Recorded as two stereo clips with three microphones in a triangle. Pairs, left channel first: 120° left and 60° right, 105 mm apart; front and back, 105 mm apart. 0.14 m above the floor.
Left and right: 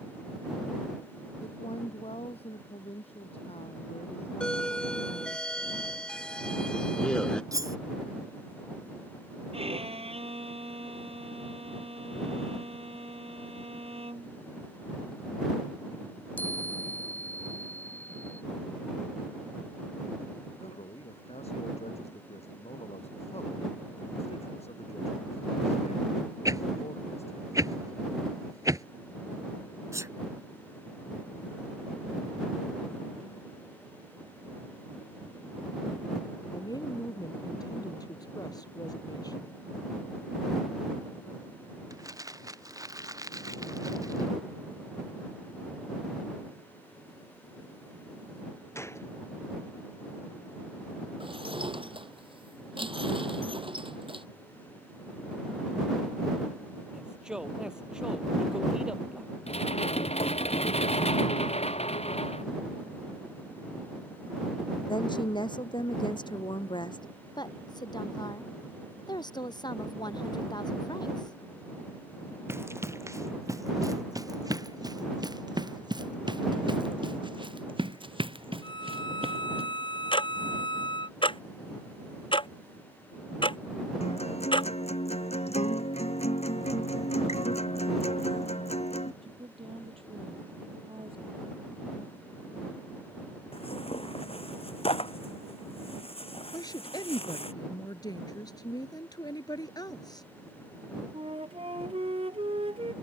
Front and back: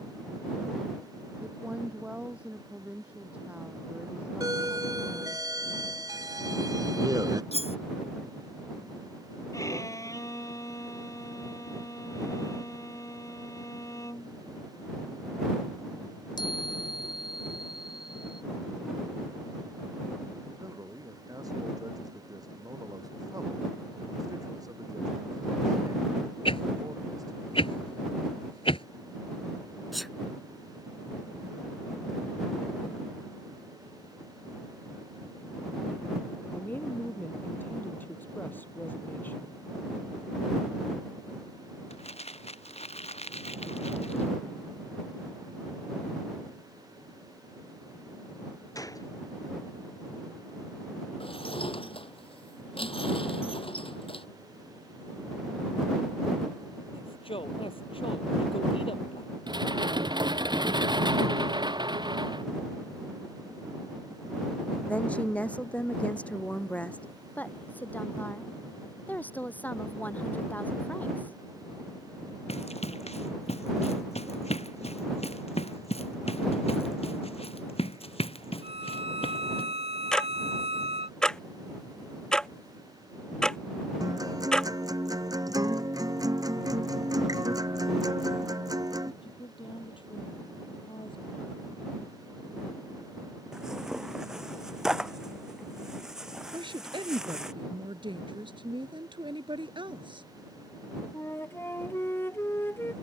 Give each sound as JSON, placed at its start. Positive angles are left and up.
{"t": 1.4, "sound": "a woman speaking", "azimuth_deg": 100}
{"t": 4.4, "sound": "a doorbell", "azimuth_deg": -165}
{"t": 7.5, "sound": "cutlery clinking", "azimuth_deg": -5}
{"t": 9.5, "sound": "a violin", "azimuth_deg": -55}
{"t": 16.4, "sound": "a chime", "azimuth_deg": 45}
{"t": 20.6, "sound": "a man speaking", "azimuth_deg": 125}
{"t": 26.4, "sound": "a whoosh", "azimuth_deg": -5}
{"t": 29.9, "sound": "a sneeze", "azimuth_deg": -90}
{"t": 36.5, "sound": "a woman speaking", "azimuth_deg": 70}
{"t": 41.9, "sound": "crumpling", "azimuth_deg": -5}
{"t": 48.8, "sound": "a gunshot", "azimuth_deg": 55}
{"t": 51.2, "sound": "dishes clattering", "azimuth_deg": -25}
{"t": 56.9, "sound": "a man speaking", "azimuth_deg": 20}
{"t": 59.5, "sound": "dishes clattering", "azimuth_deg": 135}
{"t": 64.9, "sound": "a woman speaking", "azimuth_deg": 75}
{"t": 67.3, "sound": "a woman speaking", "azimuth_deg": 75}
{"t": 72.5, "sound": "running footsteps", "azimuth_deg": 5}
{"t": 78.6, "sound": "a violin", "azimuth_deg": 160}
{"t": 80.1, "sound": "ticking", "azimuth_deg": 80}
{"t": 84.0, "sound": "a guitar", "azimuth_deg": 125}
{"t": 89.2, "sound": "a woman speaking", "azimuth_deg": -35}
{"t": 93.5, "sound": "tearing paper", "azimuth_deg": 95}
{"t": 96.5, "sound": "a woman speaking", "azimuth_deg": 160}
{"t": 101.1, "sound": "a flute", "azimuth_deg": -65}